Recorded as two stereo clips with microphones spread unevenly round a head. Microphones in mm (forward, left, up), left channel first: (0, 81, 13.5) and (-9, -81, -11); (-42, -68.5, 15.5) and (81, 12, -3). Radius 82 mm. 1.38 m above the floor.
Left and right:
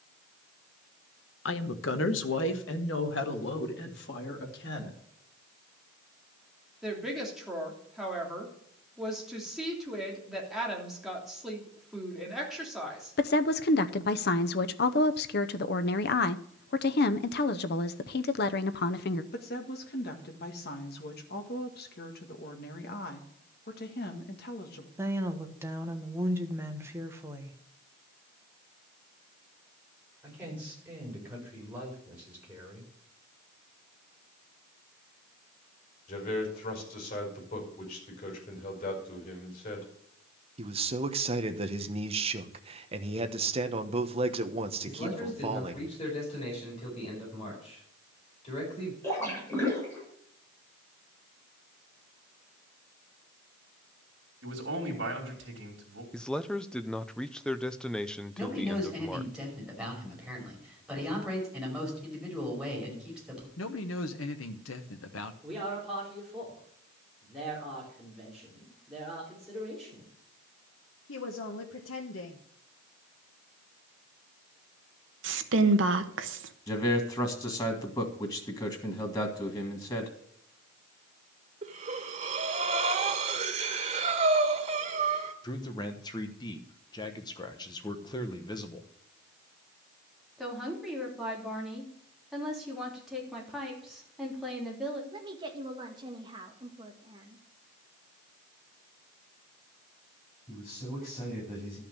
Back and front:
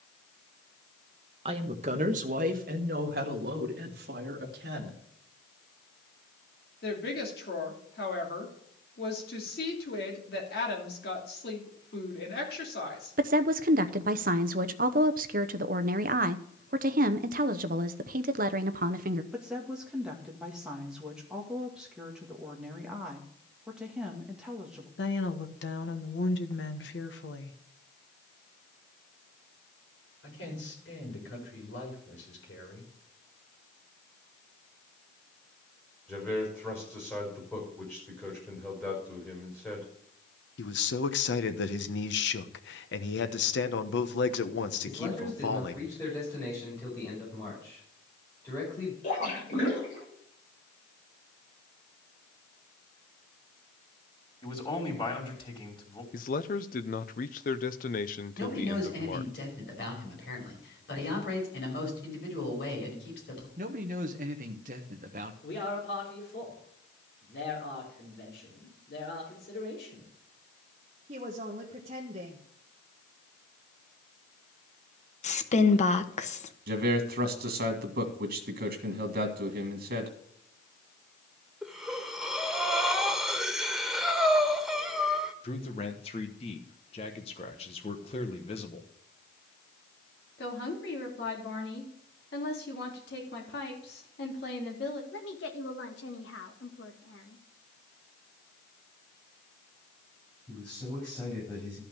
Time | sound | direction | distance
1.4 | a woman speaking | 95° left | 1.0 m
6.8 | a woman speaking | straight behind | 3 m
13.2 | a woman speaking | 55° left | 0.8 m
19.3 | a woman speaking | 120° left | 1.9 m
25.0 | a woman speaking | 165° right | 1.4 m
30.2 | a man speaking | 175° right | 5 m
36.1 | a man speaking | 135° left | 5.5 m
40.6 | a man speaking | 150° right | 1.1 m
44.9 | a man speaking | 140° left | 5.5 m
49.0 | a splash | 160° left | 7 m
54.4 | a man speaking | 85° right | 2.5 m
56.1 | a man speaking | 175° left | 0.7 m
58.4 | a man speaking | straight behind | 5.5 m
63.6 | a man speaking | 75° left | 1.0 m
65.4 | a man speaking | 175° left | 3.5 m
71.1 | a woman speaking | 90° left | 1.3 m
75.2 | a woman speaking | 105° right | 1.2 m
76.7 | a man speaking | 20° left | 1.9 m
81.6 | breathing | 65° right | 1.2 m
85.4 | a man speaking | 155° left | 1.1 m
90.4 | a woman speaking | straight behind | 3.5 m
95.1 | a woman speaking | 155° right | 2 m
100.5 | a man speaking | 140° left | 7 m